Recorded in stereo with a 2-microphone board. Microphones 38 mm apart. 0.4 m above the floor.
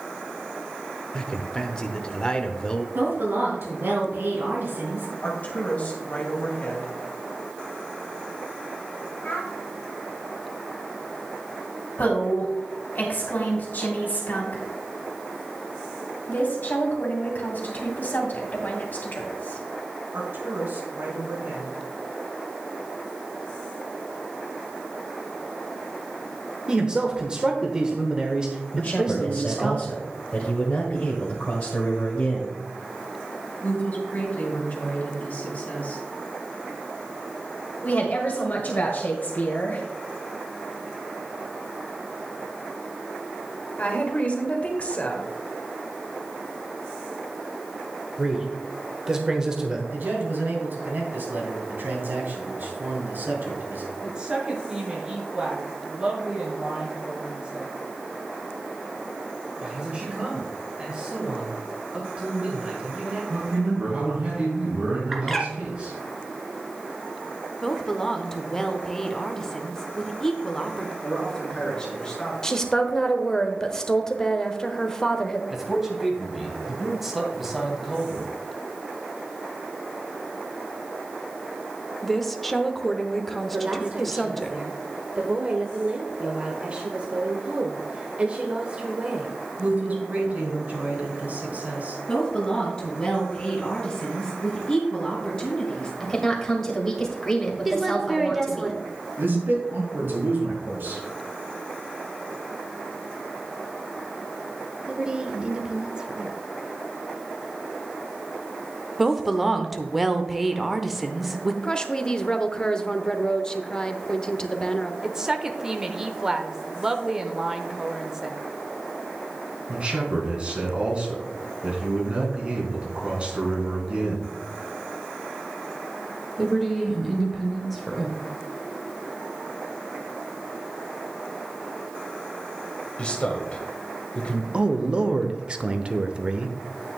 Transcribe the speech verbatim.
I can fancy the delight of both. Both belong to well-paid artisans. Arcturus right overhead. Oh, exclaimed Jimmy Skunk. This shall accordingly constitute the subject of my next address. Arcturus right overhead. He himself constructed these luminaries and placed them in the sky. Also that he would not be able to cross the river again. Luke was greatly overjoyed at his success. We had ever so much about Shakespeare. I had reason to think so. Read. This brings us to the... The judge was unable to connect this letter with the transaction which formed the subject of his... Its second theme in E flat is lovely and rhymed for Wednesday. Why hasn't she come? And so on, up till midnight, and you have... Remember how unhappy we were in her last case. Both belong to well-paid artisans with equal opportunity. There are often pirates in her stock. She spoke not a word, but stole to bed after her father had... As fortune favored me, the bird slept beside the cauldron. This shall accordingly constitute the subject. The boy let the lamp go out as she was going home, and she lost her way. Luke was greatly overjoyed at this success. Both belonged to well-paid artisans with equal opportunities. I could not come to the weakest agreement with the self I want to be. It is a bit awkward to lose my course. Liberty and independence forever. Both belonged to well-paid artisans with... Crush we these rebel curs on Bread Road, she cried, pointing to the banner of... Its second theme in E flat is lovely in line, color, and sound. And Shepard has said also that he would not be able to cross the river again. Liberty and independence forever. He stopped. Can... Oh, Lord! Exclaimed two or three.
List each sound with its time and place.
1.1 s a man speaking: 20° left (ahead or behind), 0.8 m
3.0 s a woman speaking: 80° right, 4.5 m
5.2 s a woman speaking: 45° left (ahead or behind), 2 m
9.2 s a child speaking: 40° left (ahead or behind), 1.3 m
12.0 s a woman speaking: 60° left (ahead or behind), 3 m
16.3 s a woman speaking: 50° left (ahead or behind), 2.5 m
20.1 s a woman speaking: 65° right (ahead or behind), 4 m
26.7 s a man speaking: 25° right (ahead or behind), 1.1 m
28.7 s a man speaking: 35° left (ahead or behind), 1.7 m
33.6 s a woman speaking: 45° left (ahead or behind), 3 m
37.8 s a woman speaking: 45° left (ahead or behind), 1.8 m
43.8 s a woman speaking: 40° left (ahead or behind), 1.8 m
48.2 s a man speaking: 15° right (ahead or behind), 1.3 m
49.9 s a man speaking: 65° right (ahead or behind), 3 m
54.0 s a woman speaking: 20° right (ahead or behind), 4.5 m
59.6 s a man speaking: 25° right (ahead or behind), 2 m
63.3 s a man speaking: 30° right (ahead or behind), 3.5 m
65.1 s a bird: 5° left (ahead or behind), 1.5 m
67.6 s a woman speaking: 10° left (ahead or behind), 0.9 m
71.0 s a man speaking: 25° left (ahead or behind), 5 m
72.4 s a woman speaking: 10° left (ahead or behind), 1.0 m
75.5 s a man speaking: 5° right (ahead or behind), 2.5 m
82.0 s a woman speaking: 5° left (ahead or behind), 0.8 m
83.5 s a woman speaking: 40° right (ahead or behind), 1.0 m
89.6 s a woman speaking: 50° right (ahead or behind), 4 m
92.1 s a woman speaking: 25° left (ahead or behind), 5 m
96.0 s a woman speaking: 10° left (ahead or behind), 2 m
97.7 s a woman speaking: 5° right (ahead or behind), 1.4 m
99.2 s a man speaking: 70° right (ahead or behind), 4.5 m
104.9 s a woman speaking: 25° right (ahead or behind), 1.1 m
109.0 s a woman speaking: 5° right (ahead or behind), 0.8 m
111.6 s a woman speaking: 20° left (ahead or behind), 0.7 m
115.0 s a woman speaking: 15° right (ahead or behind), 0.9 m
119.7 s a man speaking: 30° right (ahead or behind), 3.5 m
126.4 s a woman speaking: centre (ahead or behind), 1.1 m
133.0 s a man speaking: 25° left (ahead or behind), 1.9 m
134.5 s a man speaking: 30° right (ahead or behind), 0.8 m